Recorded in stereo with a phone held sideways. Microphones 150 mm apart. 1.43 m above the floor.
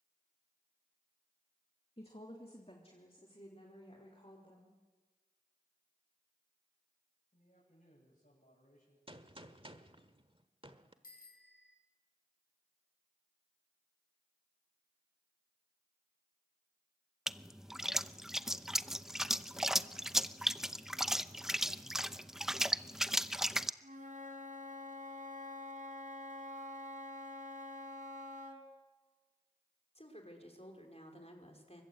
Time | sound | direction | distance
2.0 | a woman speaking | 40° left (ahead or behind) | 2.5 m
7.3 | a man speaking | 60° left (ahead or behind) | 9.5 m
9.1 | a gunshot | 35° right (ahead or behind) | 1.4 m
11.0 | a bicycle bell | 70° left (ahead or behind) | 5 m
17.3 | a splash | centre (ahead or behind) | 0.7 m
23.8 | a flute | 55° right (ahead or behind) | 4 m
29.9 | a woman speaking | 40° left (ahead or behind) | 5 m